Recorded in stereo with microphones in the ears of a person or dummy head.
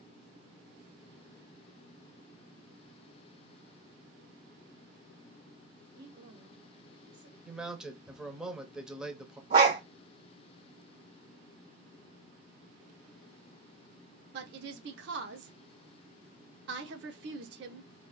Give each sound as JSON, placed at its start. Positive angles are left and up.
{"t": 6.0, "sound": "a woman speaking", "side_deg": -55, "distance_m": 1.5}
{"t": 7.5, "sound": "a man speaking", "side_deg": -5, "distance_m": 0.6}
{"t": 9.5, "sound": "a dog barking", "side_deg": -35, "distance_m": 1.9}
{"t": 14.3, "sound": "a woman speaking", "side_deg": -65, "distance_m": 0.9}